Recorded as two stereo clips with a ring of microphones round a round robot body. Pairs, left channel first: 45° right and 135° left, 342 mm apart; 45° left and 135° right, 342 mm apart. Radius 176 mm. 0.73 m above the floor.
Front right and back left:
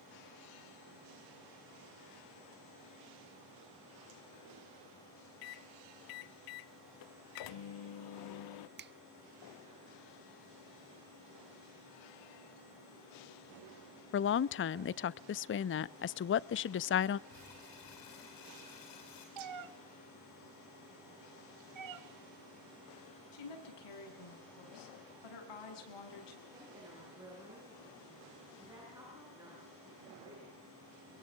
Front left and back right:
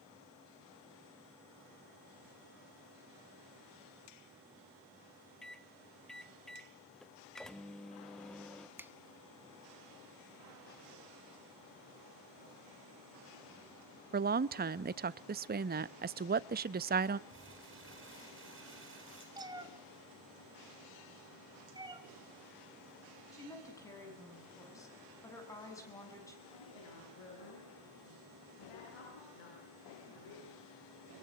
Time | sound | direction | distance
5.4 | a microwave | 45° right | 0.7 m
8.8 | a finger snap | 145° left | 0.8 m
14.1 | a woman speaking | 85° right | 0.5 m
17.3 | crumpling | 75° right | 9.5 m
19.4 | a cat meowing | 150° left | 0.9 m
23.3 | a woman speaking | 35° right | 6.5 m
26.5 | a woman speaking | 55° left | 8.5 m